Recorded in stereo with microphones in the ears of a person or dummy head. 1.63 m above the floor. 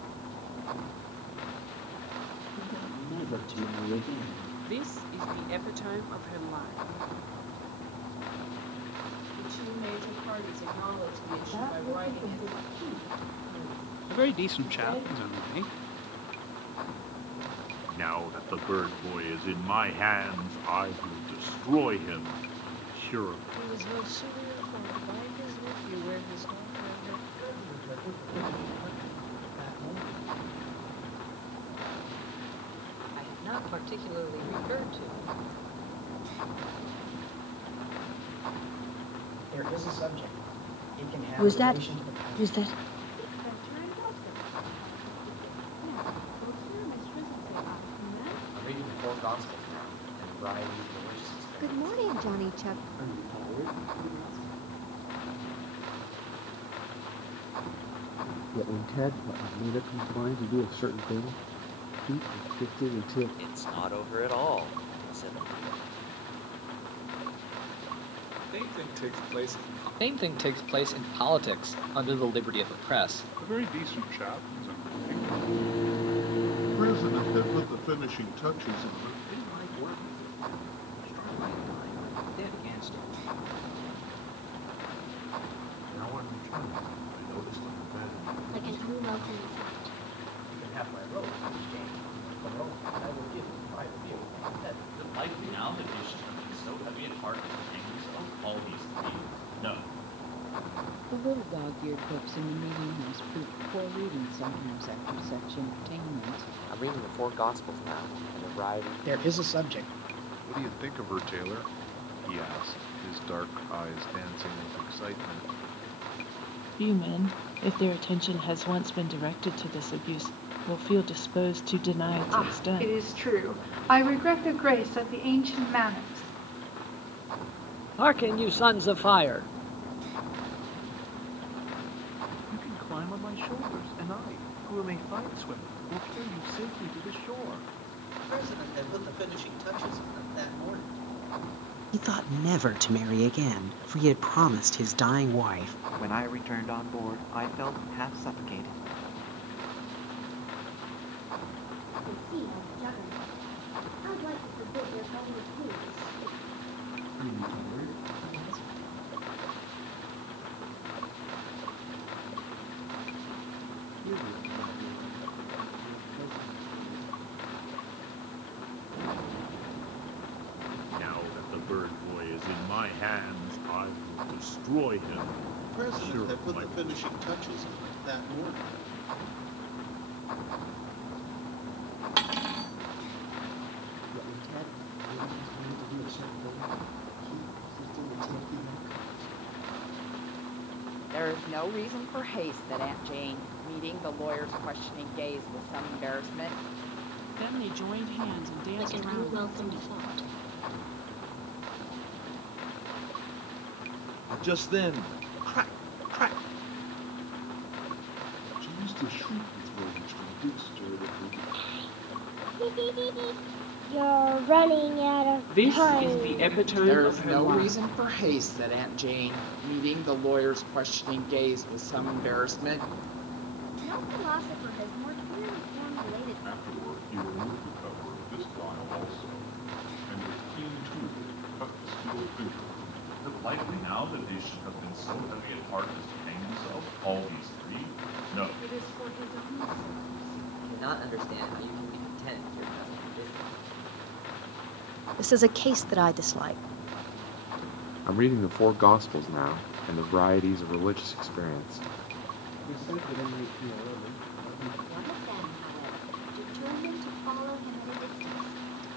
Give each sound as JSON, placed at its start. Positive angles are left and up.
{"t": 2.6, "sound": "a woman speaking", "side_deg": 30, "distance_m": 4.0}
{"t": 4.6, "sound": "a woman speaking", "side_deg": -60, "distance_m": 0.9}
{"t": 9.4, "sound": "a woman speaking", "side_deg": -65, "distance_m": 8.5}
{"t": 11.4, "sound": "a woman speaking", "side_deg": -25, "distance_m": 4.5}
{"t": 14.1, "sound": "a man speaking", "side_deg": 65, "distance_m": 0.6}
{"t": 17.9, "sound": "a man speaking", "side_deg": -10, "distance_m": 0.7}
{"t": 23.6, "sound": "a woman speaking", "side_deg": -55, "distance_m": 1.4}
{"t": 27.3, "sound": "a man speaking", "side_deg": -45, "distance_m": 8.5}
{"t": 33.1, "sound": "a man speaking", "side_deg": -40, "distance_m": 2.5}
{"t": 39.5, "sound": "a man speaking", "side_deg": -40, "distance_m": 8.5}
{"t": 41.4, "sound": "a woman speaking", "side_deg": 15, "distance_m": 0.9}
{"t": 43.4, "sound": "a woman speaking", "side_deg": 75, "distance_m": 1.4}
{"t": 48.5, "sound": "a man speaking", "side_deg": -30, "distance_m": 8.5}
{"t": 51.6, "sound": "a woman speaking", "side_deg": -80, "distance_m": 0.5}
{"t": 53.0, "sound": "a man speaking", "side_deg": -80, "distance_m": 3.5}
{"t": 58.5, "sound": "a man speaking", "side_deg": 25, "distance_m": 0.8}
{"t": 63.4, "sound": "a man speaking", "side_deg": 35, "distance_m": 0.6}
{"t": 68.5, "sound": "a man speaking", "side_deg": -70, "distance_m": 4.0}
{"t": 70.0, "sound": "a man speaking", "side_deg": -30, "distance_m": 1.2}
{"t": 73.4, "sound": "a man speaking", "side_deg": -15, "distance_m": 1.2}
{"t": 74.9, "sound": "a microwave", "side_deg": 25, "distance_m": 0.8}
{"t": 76.7, "sound": "a man speaking", "side_deg": 80, "distance_m": 1.7}
{"t": 79.3, "sound": "a man speaking", "side_deg": 50, "distance_m": 3.5}
{"t": 85.9, "sound": "a man speaking", "side_deg": -20, "distance_m": 6.0}
{"t": 88.5, "sound": "a woman speaking", "side_deg": -45, "distance_m": 4.0}
{"t": 90.5, "sound": "a man speaking", "side_deg": -10, "distance_m": 8.5}
{"t": 95.0, "sound": "a man speaking", "side_deg": -25, "distance_m": 8.5}
{"t": 101.1, "sound": "a woman speaking", "side_deg": -40, "distance_m": 0.7}
{"t": 106.7, "sound": "a man speaking", "side_deg": 15, "distance_m": 0.5}
{"t": 109.0, "sound": "a man speaking", "side_deg": -50, "distance_m": 1.3}
{"t": 110.5, "sound": "a man speaking", "side_deg": -5, "distance_m": 0.9}
{"t": 116.8, "sound": "a woman speaking", "side_deg": 25, "distance_m": 1.1}
{"t": 122.3, "sound": "a woman speaking", "side_deg": -5, "distance_m": 4.0}
{"t": 128.0, "sound": "a man speaking", "side_deg": 10, "distance_m": 0.6}
{"t": 132.5, "sound": "a man speaking", "side_deg": -10, "distance_m": 1.3}
{"t": 138.2, "sound": "a man speaking", "side_deg": -80, "distance_m": 7.0}
{"t": 141.9, "sound": "a woman speaking", "side_deg": -65, "distance_m": 0.7}
{"t": 146.0, "sound": "a man speaking", "side_deg": 10, "distance_m": 1.0}
{"t": 152.1, "sound": "a woman speaking", "side_deg": -45, "distance_m": 4.5}
{"t": 157.2, "sound": "a man speaking", "side_deg": -60, "distance_m": 10.0}
{"t": 164.0, "sound": "a man speaking", "side_deg": -85, "distance_m": 0.9}
{"t": 170.9, "sound": "a man speaking", "side_deg": -75, "distance_m": 0.8}
{"t": 175.7, "sound": "a man speaking", "side_deg": -75, "distance_m": 4.5}
{"t": 182.2, "sound": "cutlery clinking", "side_deg": -20, "distance_m": 1.4}
{"t": 184.1, "sound": "a man speaking", "side_deg": -85, "distance_m": 4.0}
{"t": 191.1, "sound": "a woman speaking", "side_deg": 10, "distance_m": 0.8}
{"t": 197.4, "sound": "a woman speaking", "side_deg": -80, "distance_m": 0.7}
{"t": 198.8, "sound": "a woman speaking", "side_deg": -55, "distance_m": 3.0}
{"t": 204.3, "sound": "a man speaking", "side_deg": -40, "distance_m": 0.9}
{"t": 208.6, "sound": "a man speaking", "side_deg": 40, "distance_m": 3.0}
{"t": 211.5, "sound": "a child speaking", "side_deg": -35, "distance_m": 0.8}
{"t": 215.5, "sound": "a woman speaking", "side_deg": 40, "distance_m": 3.5}
{"t": 216.9, "sound": "a woman speaking", "side_deg": -85, "distance_m": 3.0}
{"t": 223.8, "sound": "a woman speaking", "side_deg": -45, "distance_m": 1.4}
{"t": 226.4, "sound": "a man speaking", "side_deg": 0, "distance_m": 7.5}
{"t": 233.2, "sound": "a man speaking", "side_deg": -20, "distance_m": 9.0}
{"t": 238.6, "sound": "a woman speaking", "side_deg": -10, "distance_m": 5.0}
{"t": 240.6, "sound": "a man speaking", "side_deg": -75, "distance_m": 4.5}
{"t": 245.2, "sound": "a woman speaking", "side_deg": -80, "distance_m": 0.5}
{"t": 248.1, "sound": "a man speaking", "side_deg": 60, "distance_m": 0.7}
{"t": 252.6, "sound": "a man speaking", "side_deg": 35, "distance_m": 3.0}
{"t": 254.9, "sound": "a woman speaking", "side_deg": -85, "distance_m": 4.5}